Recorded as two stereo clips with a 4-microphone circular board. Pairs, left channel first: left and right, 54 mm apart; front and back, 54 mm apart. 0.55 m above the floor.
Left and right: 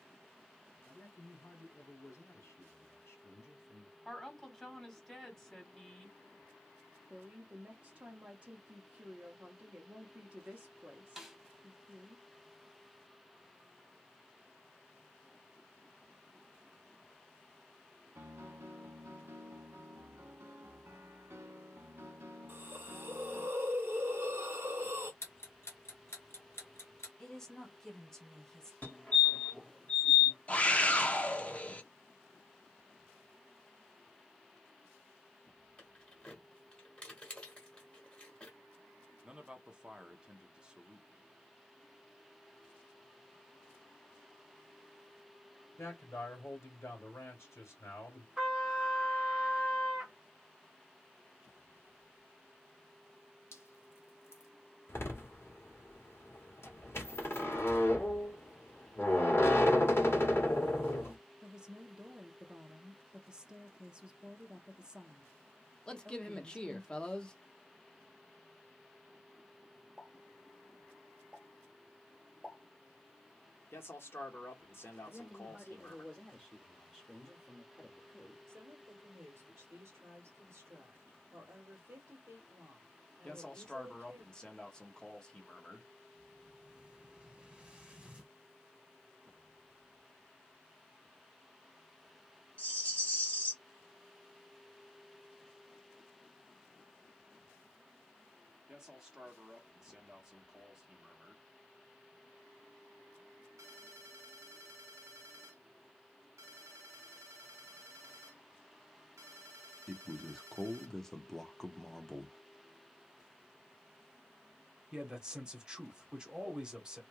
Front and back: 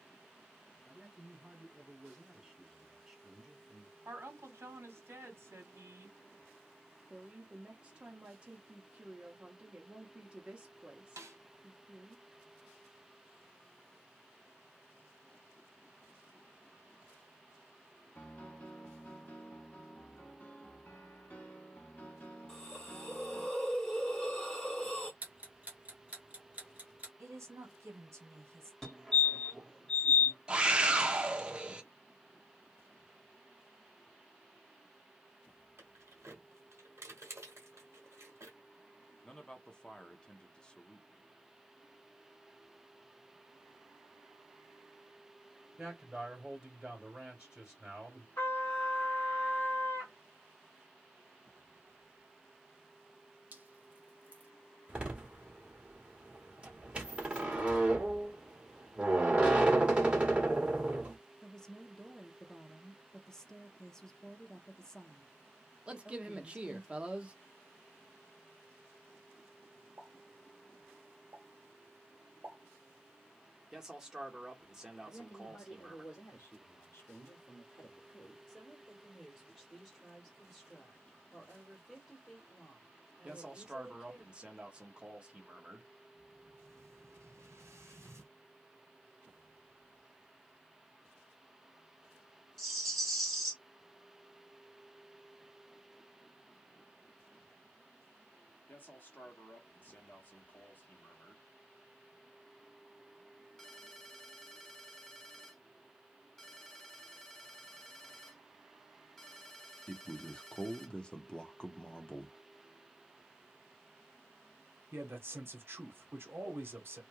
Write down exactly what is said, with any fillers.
I reckon you hardly ever was nice to a stranger. Our Uncle John is dead, said he. Billy, the next time I take you curio hunting, it won't be to this place. Mm-hmm. It is not given to me his name. None about the fire attempted to salute me. Jack and I are holding down the ranch just now. There was no door at the bottom, but the staircase was boarded up at the side. Let's give him a cheer, fellows. Guess I'll start her up and send out some calls to her. Was attitude stranger from the cut of the coat. Some of the canoes which these tribes construct are over fifty feet long. Guess I'll start her up and send out some calls, he murmured. Guess I'll start her up and send out some calls, he murmured. It was as cold as a block of marble. He had that sense of truth, which always upset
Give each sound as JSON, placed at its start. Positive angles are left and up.
{"t": 0.8, "sound": "a man speaking", "azimuth_deg": 95, "distance_m": 1.5}
{"t": 4.0, "sound": "a woman speaking", "azimuth_deg": 165, "distance_m": 1.9}
{"t": 7.1, "sound": "a woman speaking", "azimuth_deg": -130, "distance_m": 0.7}
{"t": 11.2, "sound": "a snare drum", "azimuth_deg": -175, "distance_m": 0.7}
{"t": 18.1, "sound": "a piano", "azimuth_deg": -55, "distance_m": 1.0}
{"t": 22.5, "sound": "a hiss", "azimuth_deg": -70, "distance_m": 1.4}
{"t": 25.2, "sound": "ticking", "azimuth_deg": 120, "distance_m": 1.2}
{"t": 27.2, "sound": "a woman speaking", "azimuth_deg": 165, "distance_m": 1.7}
{"t": 28.8, "sound": "a fire alarm", "azimuth_deg": 80, "distance_m": 1.6}
{"t": 30.5, "sound": "a scream", "azimuth_deg": 125, "distance_m": 0.7}
{"t": 35.8, "sound": "keys jangling", "azimuth_deg": 155, "distance_m": 1.5}
{"t": 39.2, "sound": "a man speaking", "azimuth_deg": -50, "distance_m": 0.6}
{"t": 45.8, "sound": "a man speaking", "azimuth_deg": 110, "distance_m": 1.7}
{"t": 48.4, "sound": "a trumpet", "azimuth_deg": -15, "distance_m": 1.8}
{"t": 53.5, "sound": "dripping", "azimuth_deg": 120, "distance_m": 0.8}
{"t": 54.9, "sound": "a door slam", "azimuth_deg": 115, "distance_m": 1.3}
{"t": 61.4, "sound": "a woman speaking", "azimuth_deg": -55, "distance_m": 0.6}
{"t": 65.9, "sound": "a man speaking", "azimuth_deg": 140, "distance_m": 0.7}
{"t": 70.0, "sound": "a pop", "azimuth_deg": -170, "distance_m": 1.1}
{"t": 73.7, "sound": "a man speaking", "azimuth_deg": 105, "distance_m": 1.1}
{"t": 75.0, "sound": "a man speaking", "azimuth_deg": 5, "distance_m": 1.1}
{"t": 78.5, "sound": "a woman speaking", "azimuth_deg": -75, "distance_m": 1.4}
{"t": 83.2, "sound": "a man speaking", "azimuth_deg": 140, "distance_m": 0.9}
{"t": 86.2, "sound": "an explosion", "azimuth_deg": -165, "distance_m": 1.1}
{"t": 92.6, "sound": "a rattle", "azimuth_deg": 85, "distance_m": 1.2}
{"t": 98.7, "sound": "a man speaking", "azimuth_deg": -20, "distance_m": 1.2}
{"t": 103.6, "sound": "a ringtone", "azimuth_deg": -80, "distance_m": 1.4}
{"t": 109.9, "sound": "a man speaking", "azimuth_deg": 25, "distance_m": 0.6}
{"t": 114.9, "sound": "a man speaking", "azimuth_deg": -160, "distance_m": 1.1}